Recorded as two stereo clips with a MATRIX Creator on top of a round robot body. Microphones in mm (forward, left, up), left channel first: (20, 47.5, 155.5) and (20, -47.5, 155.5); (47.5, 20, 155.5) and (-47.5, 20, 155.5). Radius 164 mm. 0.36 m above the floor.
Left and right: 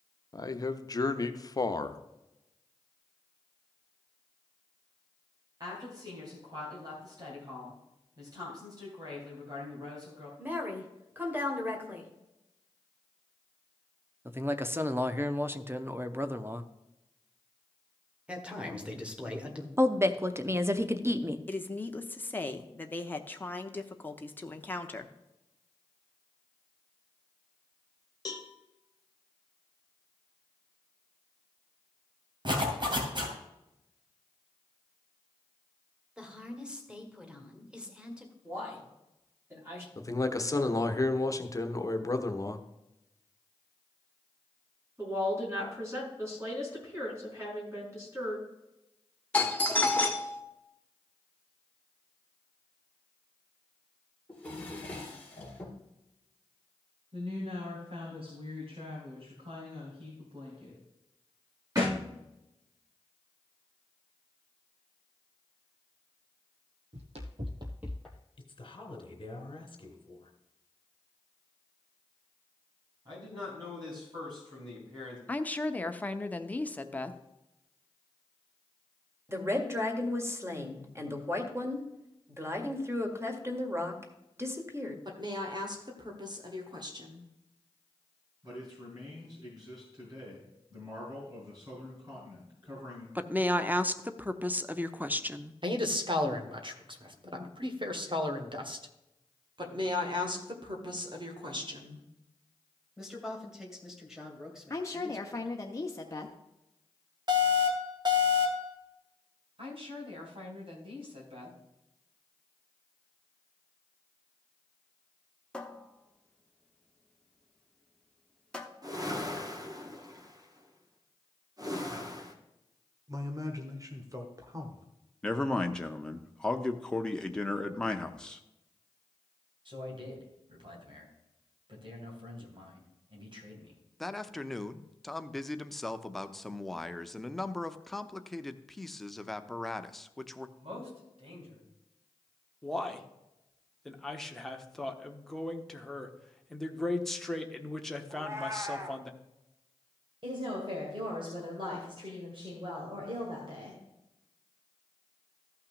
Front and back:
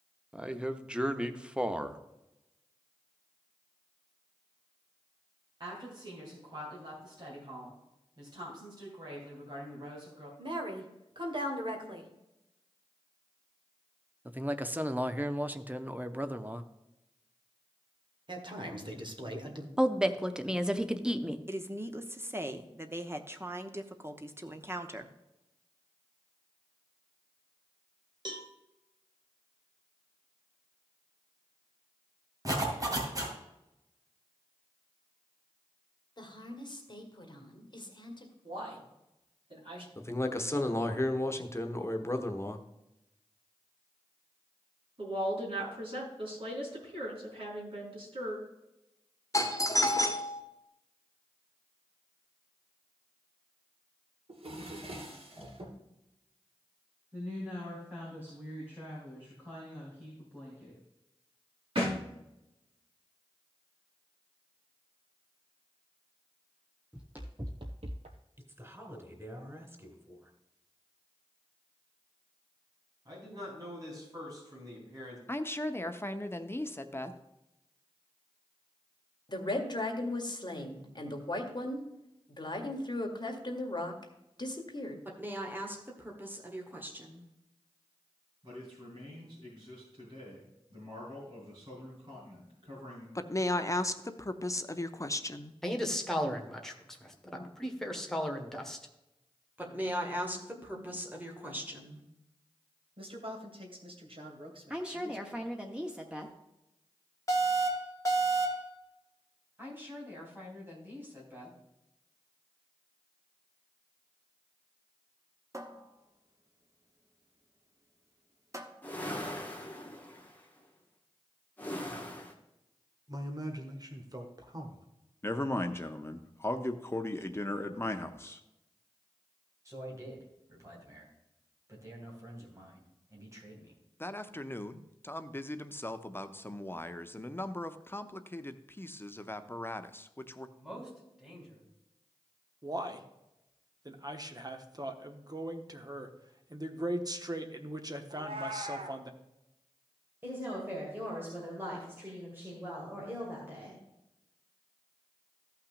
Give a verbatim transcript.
I have journeyed far. Nothing like a son-in-law here in Washington or a brother-in-law. Old Bick looked at me as if he could eat me. It is needless to say that they had trying difficulties to encounter. The harness they put on is antiquated. Why? Then I sh- Nothing like a son-in-law here in Washington or a brother-in-law. The wall did not present the slightest appearance of having been disturbed. The noon hour found us weary travelers reclining on a heap of blankets. It's the holiday they are asking for. I did not know this first from the appearance. I'm sure they are finer than these, said Beth. The red dragon was slain, and the white one, gliding through a cleft in the rock, disappeared. But may I ask the purpose of your question? But its remains exist today, the marble of the southern continent, covering... But may I ask the purpose of your question? I ain't a scholar in much, Woodsmith, but I'm a pretty fair scholar in dust. But may I ask the purpose of your question? Mister Boffin takes Mister John Rokesmith. I'm sure they are finer than these, said Beth. I'm sure they are finer than these, said Beth. My imagination felt pound. Never mind, gentlemen. I'll give Cordy a dinner at my house. So I did, replied the mayor. But they are no friends of mine, and betrayed me. That afternoon, Tom busied himself about some wires and a number of complicated pieces of apparatus, which were most dangerous. Why? Then I should have thought of going to her in the great strait in which I found myself on that. It is no affair of yours whether life has treated the machine well or ill that day.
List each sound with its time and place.
0.3 s a man speaking: 105° left, 1.0 m
5.6 s a woman speaking: 135° right, 3 m
10.4 s a woman speaking: 160° right, 2.5 m
14.2 s a man speaking: 125° right, 0.8 m
18.3 s a man speaking: 165° right, 2 m
19.8 s a woman speaking: 105° right, 0.8 m
21.5 s a woman speaking: 140° left, 1.0 m
28.2 s a cowbell: 140° left, 1.1 m
32.5 s a zipper: 130° right, 2.5 m
36.2 s a woman speaking: 10° right, 2 m
38.4 s a man speaking: 155° right, 4.5 m
40.0 s a man speaking: 50° left, 1.2 m
45.0 s a woman speaking: 150° right, 4.5 m
49.3 s a doorbell: 25° left, 1.5 m
54.3 s a drawer: 170° left, 2.5 m
57.1 s a woman speaking: 110° right, 3.5 m
61.8 s a thud: 145° right, 5 m
66.9 s running footsteps: 95° right, 1.0 m; by 68.2 s 160° left, 0.8 m
68.4 s a woman speaking: 120° left, 3 m
73.0 s a man speaking: 130° right, 4.5 m
75.3 s a woman speaking: 35° left, 0.9 m
79.3 s a woman speaking: 30° right, 2.0 m
85.0 s a woman speaking: 115° right, 1.9 m
88.4 s a man speaking: 135° right, 4 m
93.2 s a woman speaking: 30° right, 0.9 m
95.6 s a man speaking: 85° right, 1.7 m
99.6 s a woman speaking: 110° right, 2.5 m
103.0 s a man speaking: 175° right, 2.5 m
104.7 s a woman speaking: 110° left, 1.2 m
107.3 s an alarm: 55° right, 2.5 m
109.6 s a woman speaking: 110° right, 4.5 m
115.5 s a cupboard door: 165° left, 1.4 m
118.8 s a whoosh: 65° right, 1.8 m
123.1 s a man speaking: 140° right, 1.4 m
125.2 s a man speaking: 15° left, 0.8 m
129.7 s a man speaking: 120° right, 3.5 m
134.0 s a man speaking: 5° left, 0.8 m
140.6 s a man speaking: 95° right, 5 m
142.6 s a man speaking: 175° left, 1.3 m
148.1 s a cat meowing: 155° right, 1.0 m
150.2 s a woman speaking: 115° right, 2.5 m